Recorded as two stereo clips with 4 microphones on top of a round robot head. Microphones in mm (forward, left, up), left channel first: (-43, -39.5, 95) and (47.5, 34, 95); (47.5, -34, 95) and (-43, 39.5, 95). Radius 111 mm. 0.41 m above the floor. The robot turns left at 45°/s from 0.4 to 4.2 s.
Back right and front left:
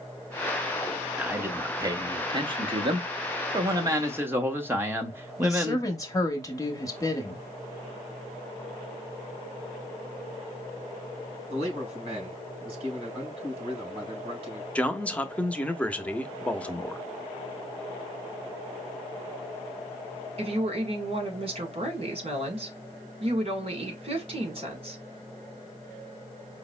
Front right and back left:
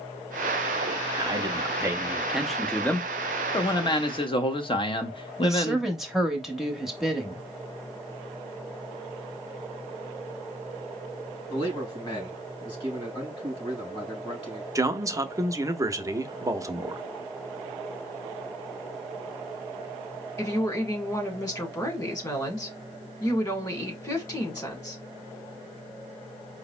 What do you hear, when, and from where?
1.2 s a man speaking: 110° left, 1.1 m; by 5.9 s 25° right, 1.1 m
5.4 s a woman speaking: 135° right, 1.2 m
11.5 s a man speaking: straight ahead, 3.5 m
14.8 s a man speaking: 155° left, 0.8 m
20.4 s a woman speaking: 20° left, 2 m